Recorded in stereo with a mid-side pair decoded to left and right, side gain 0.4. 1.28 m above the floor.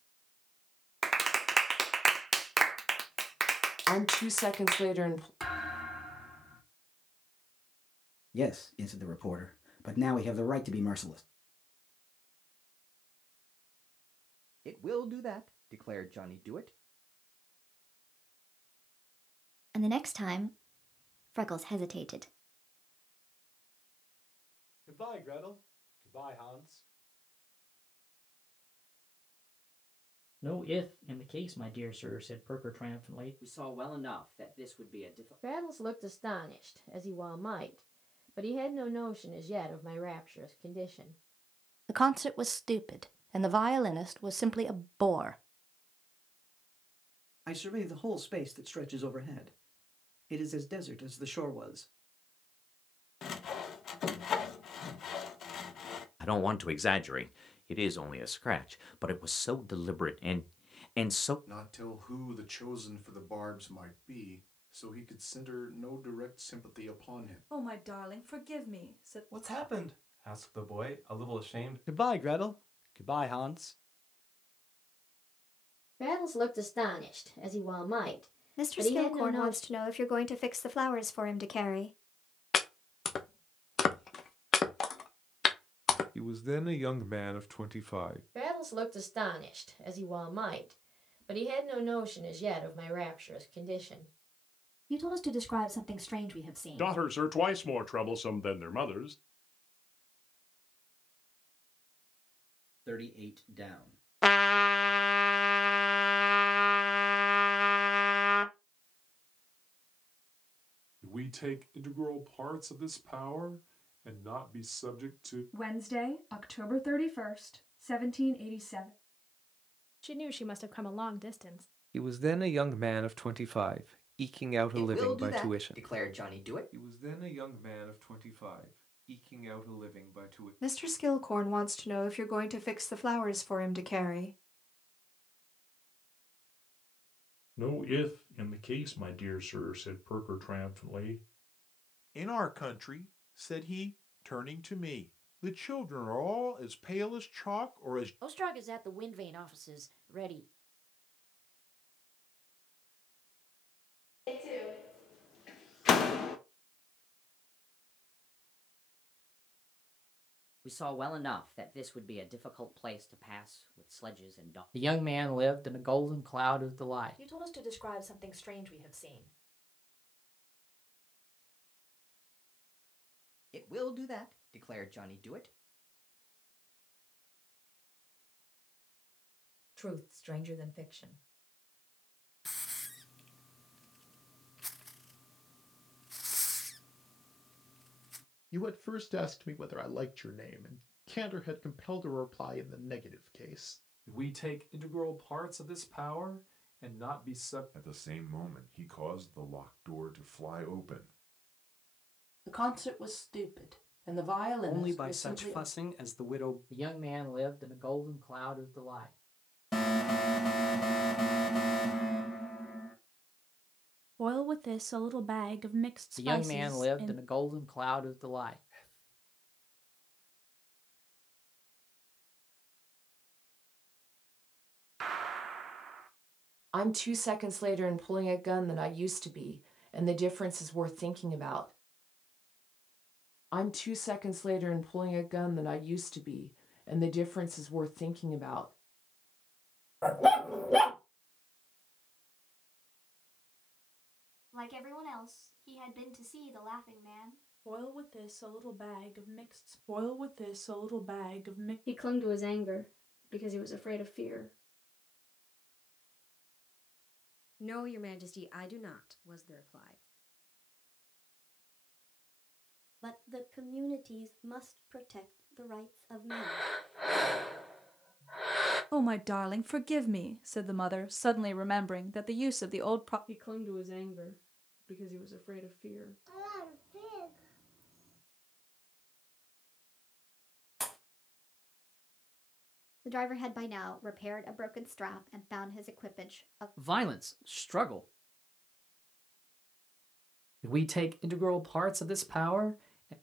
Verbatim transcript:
And two seconds later... And... Yes, answered the reporter, but now we have the right to be merciless. It will do that, declared Johnny Dooit. And the next time, Freckles hesitated. Goodbye, Gretel. Goodbye, Hans. No if in the case, my dear sir, said Perker triumphantly. We saw well enough that this would be a difficult... Freckles looked astonished, as he well might, but he had no notion as yet of my rapturous condition. The concert was stupid, and the violinist was simply a bore. I survey the whole space that stretches overhead. It is as desert as the shore was. I don't want to exaggerate. It is only a scratch, but it was so deliberate and and so... Not tell who the chosen for the barbs might be, so he could center no direct sympathy upon him. Oh, my darling, forgive me, said... What's happened? Asked the boy, a little ashamed. Goodbye, Gretel. Goodbye, Hans. Freckles looked astonished, as he well might. Mister Skillcorn no wants to know if you're going to fix the flowers for him to carry. He was then a young man of twenty-five. Freckles looked astonished, as he well might, but he had no notion as yet of my rapturous condition. You told us to describe something strange we have seen. Daughters are twice more troublesome than their mothers. Thirty-eight down. We take integral parts of this power and not be subject to... Wednesday, October thirty-first, seventeen eighty-seven. She knew she must have come a long distance. He was then a young man of twenty-five, eking out a it living by that, tuition. Declared Johnny Dooit. He was then a young man of twenty-five, eking out a living by tuition. Mister Skillcorn wants to know if you're going to fix the flowers for him to carry. No if in the case, my dear sir, said Perker triumphantly. In our country, said he, turning to me, the children are all as pale as chalk or as... Ostrog is at the wind vane offices, ready. We saw well enough that this would be a difficult place to pass with sledges and dogs. The young man lived in a golden cloud of delight. You told us to describe something strange we have seen. It will do that, declared Johnny Dooit. Truth stranger than fiction. You had first asked me whether I liked your name, and candor had compelled a reply in the negative case. We take integral parts of this power and not be sub... At the same moment, he caused the locked door to fly open. The concert was stupid, and the violinist... Only by such simply... fussing as the widow... The young man lived in a golden cloud of delight. Boil with this a little bag of mixed spices. The young man lived in a golden cloud of delight. I'm two seconds later and pulling a gun that I used to be, and the difference is worth thinking about. I'm two seconds later and pulling a gun that I used to be, and the difference is worth thinking about. Like everyone else, he had been to see the Laughing Man. Boil with this a little bag of mixed... Boil with this a little bag of mixed... He clung to his anger, because he was afraid of fear. No, Your Majesty, I do not, was the reply. But the communities must protect the rights of men. Oh, my darling, forgive me, said the mother, suddenly remembering that the use of the old pro- He clung to his anger, because he was afraid of fear. I want a pig. The driver had by now repaired a broken strap and found his equipage of violence, struggle. We take integral parts of this power.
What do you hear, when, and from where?
1.0 s a clap: 25° right, 0.5 m
3.9 s a woman speaking: 30° left, 1.1 m
5.4 s a thud: straight ahead, 2 m
8.3 s a man speaking: 45° left, 0.7 m
14.7 s a man speaking: 60° right, 0.5 m
19.7 s a woman speaking: 25° right, 0.8 m
24.9 s a man speaking: 45° left, 2 m
30.4 s a man speaking: 20° left, 1.1 m
33.4 s a man speaking: 10° left, 2.0 m
35.4 s a woman speaking: 15° right, 0.7 m
41.9 s a woman speaking: 30° right, 0.7 m
47.5 s a man speaking: 5° right, 1.7 m
53.2 s sawing: 70° left, 0.7 m
56.2 s a man speaking: 40° left, 0.6 m
61.5 s a man speaking: 20° left, 2.5 m
67.5 s a woman speaking: 20° left, 2.5 m
69.3 s a man speaking: 25° right, 1.9 m
71.9 s a man speaking: 40° left, 0.6 m
76.0 s a woman speaking: 35° left, 1.8 m
78.6 s a woman speaking: 60° left, 0.7 m
82.5 s chopping: 55° left, 0.7 m
86.2 s a man speaking: straight ahead, 0.6 m
88.3 s a woman speaking: 50° right, 1.8 m
94.9 s a woman speaking: straight ahead, 2.5 m
96.8 s a man speaking: 50° left, 0.8 m
102.9 s a man speaking: 10° right, 1.6 m
104.2 s a trumpet: 20° left, 0.7 m
111.0 s a man speaking: 30° right, 1.6 m
115.5 s a woman speaking: 10° left, 3 m
120.0 s a woman speaking: 10° left, 0.9 m
121.9 s a man speaking: 40° right, 0.6 m
124.8 s a man speaking: 10° left, 2.5 m
126.7 s a man speaking: 60° right, 1.5 m
130.6 s a woman speaking: 35° left, 1.2 m
137.6 s a man speaking: 70° left, 1.2 m
142.2 s a man speaking: 45° left, 0.8 m
148.2 s a man speaking: 65° right, 0.8 m
154.3 s a door slam: 65° left, 0.9 m
160.7 s a man speaking: 5° left, 0.8 m
164.7 s a man speaking: straight ahead, 1.0 m
167.2 s a woman speaking: 10° left, 2.5 m
173.5 s a man speaking: 10° left, 1.3 m
179.8 s a woman speaking: 5° right, 2 m
182.4 s a hiss: 15° left, 0.6 m
188.5 s a man speaking: 40° left, 0.6 m
194.1 s a man speaking: 25° left, 1.8 m
197.7 s a man speaking: 60° right, 1.0 m
202.5 s a woman speaking: 10° left, 2.5 m
204.7 s a man speaking: 60° left, 0.7 m
206.7 s a man speaking: 20° left, 1.3 m
209.7 s an alarm: 30° left, 2.5 m
214.2 s a woman speaking: 50° right, 0.6 m
216.2 s a man speaking: 35° left, 0.8 m
218.7 s whispering: 45° left, 2 m
225.0 s a gunshot: 55° right, 0.7 m
226.7 s a woman speaking: 50° right, 1.3 m
233.5 s a woman speaking: 55° left, 0.6 m
240.0 s a dog barking: 10° left, 2.5 m
244.5 s a woman speaking: 5° left, 2.5 m
247.7 s a woman speaking: 25° left, 2.5 m
249.9 s a woman speaking: 35° right, 1.3 m
251.9 s a woman speaking: 35° left, 1.9 m
257.6 s a woman speaking: 45° left, 0.8 m
263.0 s a woman speaking: 15° right, 1.8 m
266.3 s breathing: 5° left, 1.0 m
268.9 s a woman speaking: 5° right, 0.7 m
273.3 s a woman speaking: 10° left, 1.0 m
276.3 s a child speaking: 20° right, 1.6 m
280.8 s a pop: 5° left, 1.0 m
283.1 s a woman speaking: 30° left, 1.1 m
286.8 s a man speaking: 5° right, 0.7 m
290.6 s a man speaking: 20° right, 1.0 m